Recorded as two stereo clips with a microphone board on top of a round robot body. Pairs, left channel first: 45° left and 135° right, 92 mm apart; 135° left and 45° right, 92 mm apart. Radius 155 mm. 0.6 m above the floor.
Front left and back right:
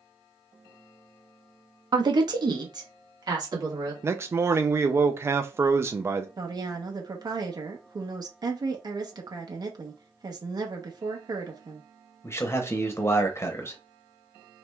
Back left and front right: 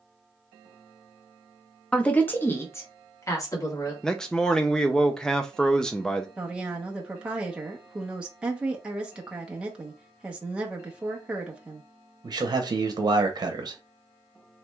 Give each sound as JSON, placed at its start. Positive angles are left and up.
{"t": 1.9, "sound": "a woman speaking", "azimuth_deg": -150, "distance_m": 0.9}
{"t": 4.0, "sound": "a man speaking", "azimuth_deg": -150, "distance_m": 0.6}
{"t": 6.4, "sound": "a woman speaking", "azimuth_deg": -120, "distance_m": 0.8}
{"t": 12.2, "sound": "a man speaking", "azimuth_deg": -10, "distance_m": 0.8}